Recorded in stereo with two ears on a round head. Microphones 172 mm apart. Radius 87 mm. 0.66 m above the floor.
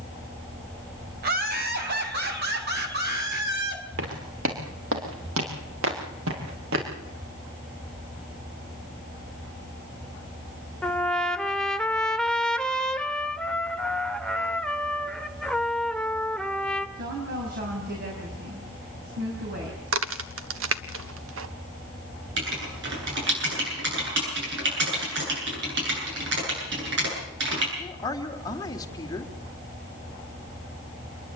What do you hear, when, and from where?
1.2 s laughter: 55° right (ahead or behind), 4 m; by 3.8 s 60° right (ahead or behind), 6.5 m
4.0 s footsteps: 65° right (ahead or behind), 5 m; by 6.9 s 75° right (ahead or behind), 6 m
10.8 s a trumpet: 5° left (ahead or behind), 1.0 m
17.0 s a woman speaking: 55° right (ahead or behind), 4.5 m
19.8 s a crack: 75° right (ahead or behind), 1.0 m
22.4 s writing: 65° right (ahead or behind), 9.5 m
27.8 s a man speaking: 20° left (ahead or behind), 1.9 m